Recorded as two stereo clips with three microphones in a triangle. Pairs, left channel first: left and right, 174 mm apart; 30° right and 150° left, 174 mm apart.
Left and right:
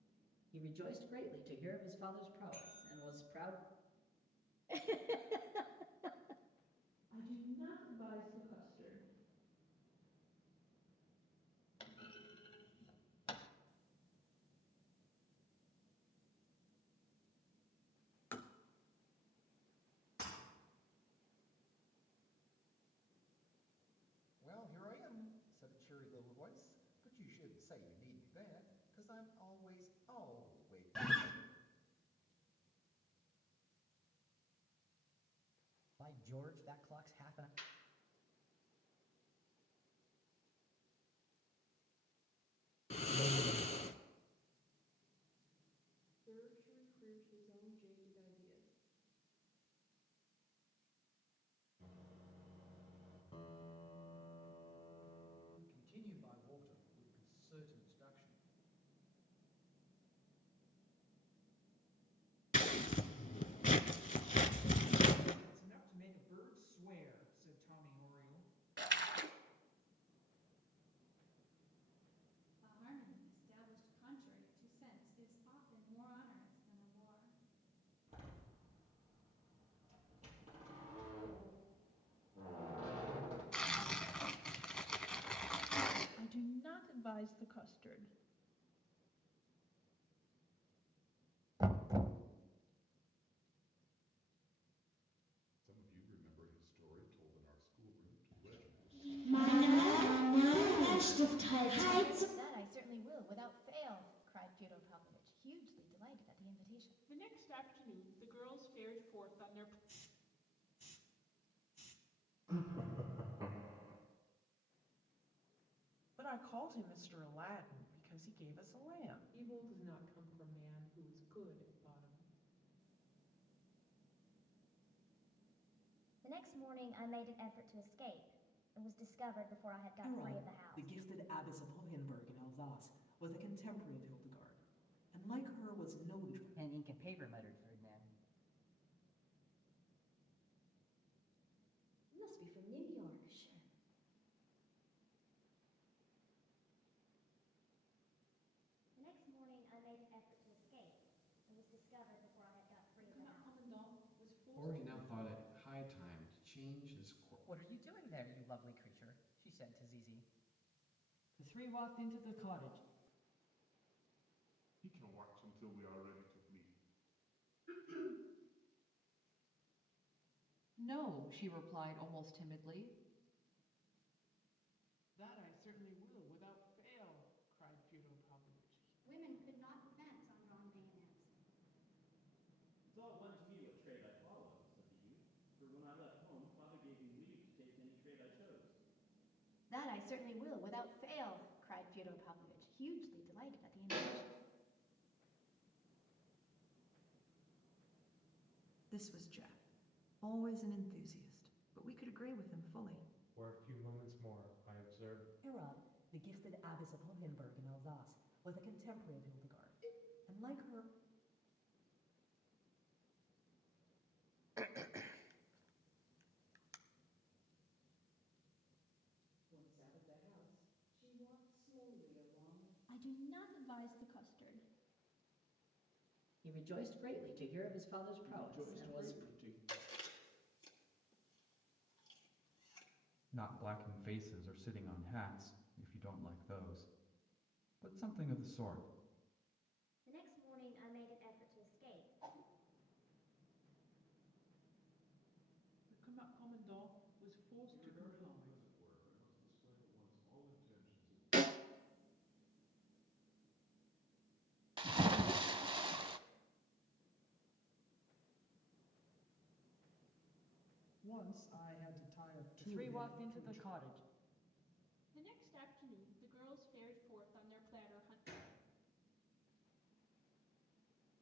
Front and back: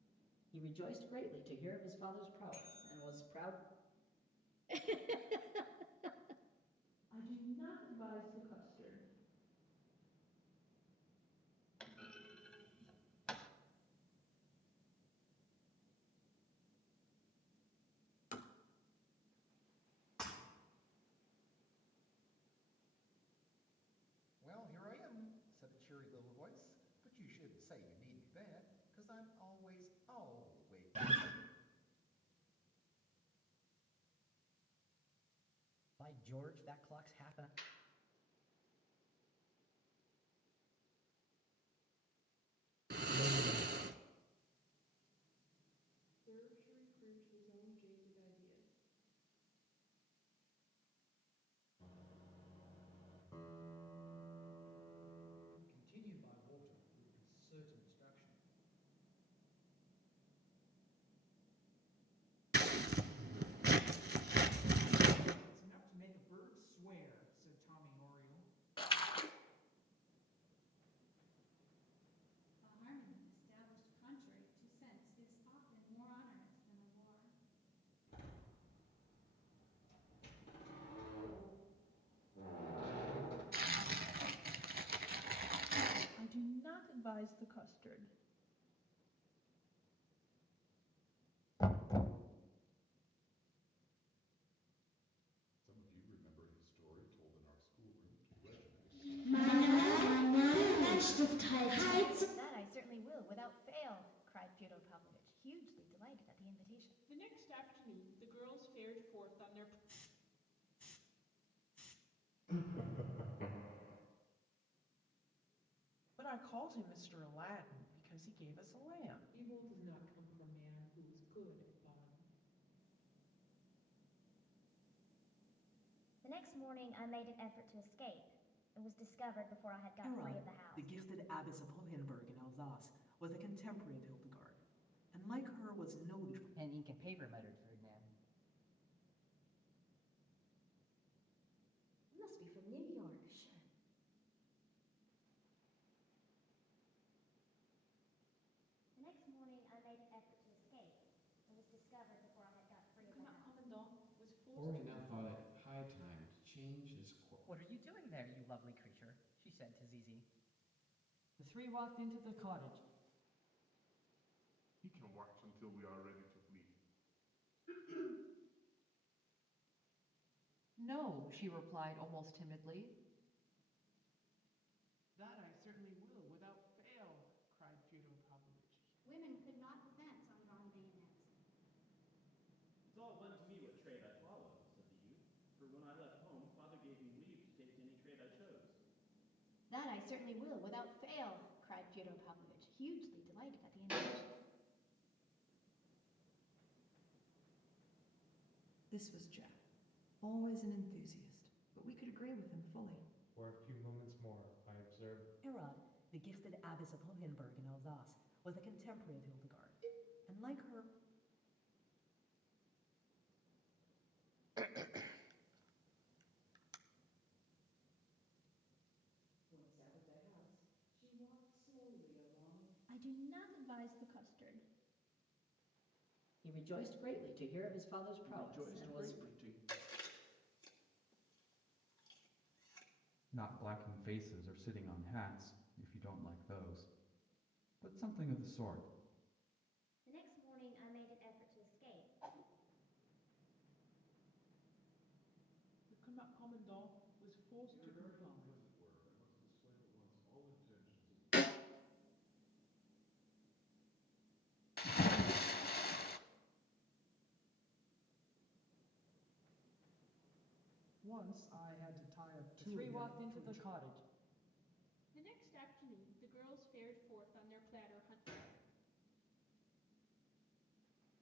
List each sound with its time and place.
0.5 s a man speaking: 90° right, 2 m; by 3.5 s 75° right, 4.5 m
2.5 s a bell: 65° right, 3 m
4.7 s a giggle: 165° right, 0.9 m
7.1 s a woman speaking: 100° right, 7 m
11.8 s a clunk: 50° left, 0.8 m
18.3 s tapping: 10° left, 0.8 m
20.2 s breaking glass: 115° right, 5.5 m
24.4 s a man speaking: 45° left, 1.7 m
30.9 s a guitar: 175° left, 1.2 m
36.0 s a man speaking: 95° right, 0.9 m
37.6 s laughter: 50° right, 4.5 m
42.9 s snoring: 135° left, 0.7 m
46.3 s a woman speaking: straight ahead, 3.5 m
51.8 s a microwave: 85° right, 4 m
53.3 s a piano: 35° left, 0.8 m
55.7 s a man speaking: 15° right, 6 m
62.5 s scissors: 130° left, 0.6 m
65.4 s a woman speaking: 70° right, 4.5 m
68.8 s a splash: 90° right, 0.6 m
72.6 s a woman speaking: 45° right, 4.5 m
78.1 s a door slam: 45° right, 5 m
83.5 s tearing paper: 175° left, 0.7 m
86.2 s a woman speaking: 15° left, 1.0 m
91.6 s knocking: 55° right, 0.7 m
95.6 s a man speaking: 85° right, 4.5 m
98.3 s a cupboard door: 40° right, 3 m
102.3 s a woman speaking: 90° right, 1.0 m
107.1 s a woman speaking: 15° left, 2.5 m
109.9 s a hiss: 50° left, 1.3 m
112.5 s laughter: 25° right, 2 m
116.2 s a woman speaking: 35° right, 1.2 m
119.3 s a woman speaking: 20° right, 5.5 m
126.2 s a woman speaking: 75° right, 0.9 m
130.0 s a woman speaking: 50° left, 1.9 m
136.6 s a man speaking: 155° right, 1.2 m
142.1 s a woman speaking: 135° right, 4 m
149.0 s a woman speaking: 90° right, 1.9 m
153.0 s a woman speaking: 120° right, 5.5 m
154.6 s a man speaking: 175° right, 2.5 m
157.5 s a man speaking: 35° left, 1.1 m
161.4 s a man speaking: 105° left, 1.5 m
164.8 s a man speaking: 135° right, 2 m
167.7 s throat clearing: 65° right, 7.5 m
170.8 s a woman speaking: 140° right, 1.6 m
175.2 s a woman speaking: 125° left, 2 m
179.0 s a woman speaking: 100° right, 5.5 m
182.9 s a man speaking: 125° right, 3.5 m
189.7 s a woman speaking: 20° left, 2.5 m
193.9 s a snare drum: 130° right, 4.5 m
198.9 s a woman speaking: straight ahead, 2.5 m
203.4 s a man speaking: 65° right, 7.5 m
205.4 s a woman speaking: 115° right, 1.2 m
209.8 s a cowbell: 75° right, 1.9 m
214.6 s throat clearing: 150° right, 0.5 m
219.5 s a woman speaking: 80° right, 7.5 m
222.9 s a woman speaking: 135° left, 1.4 m
226.4 s a man speaking: 85° right, 3 m
228.3 s a man speaking: 125° right, 3.5 m
229.7 s chewing: 30° left, 2 m
233.3 s a man speaking: 5° right, 1.3 m
240.1 s a woman speaking: 65° right, 4.5 m
242.2 s a whoosh: 135° right, 1.4 m
245.9 s a woman speaking: 90° right, 3.5 m
247.7 s a man speaking: 95° right, 4.5 m
251.3 s a snare drum: 45° right, 0.6 m
254.8 s a splash: 30° right, 0.5 m
261.0 s a woman speaking: 95° left, 1.8 m
262.6 s a man speaking: 170° right, 1.4 m
265.1 s a woman speaking: 35° right, 2.5 m
268.3 s a gunshot: 90° right, 2.5 m